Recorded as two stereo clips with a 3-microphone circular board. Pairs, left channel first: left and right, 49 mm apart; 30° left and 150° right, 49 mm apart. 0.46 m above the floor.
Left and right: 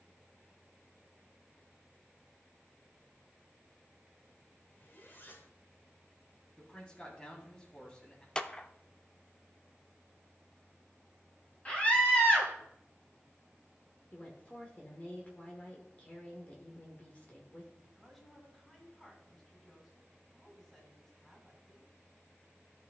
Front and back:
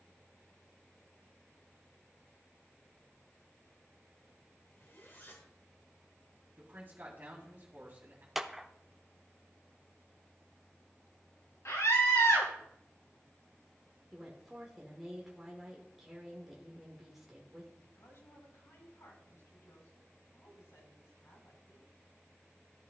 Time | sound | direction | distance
4.7 | a zipper | 55° left | 1.4 m
6.6 | a man speaking | 160° left | 3 m
8.3 | a clap | 130° left | 0.5 m
11.7 | a scream | 30° left | 3 m
14.1 | a woman speaking | 130° left | 1.5 m
17.8 | a woman speaking | 10° left | 4 m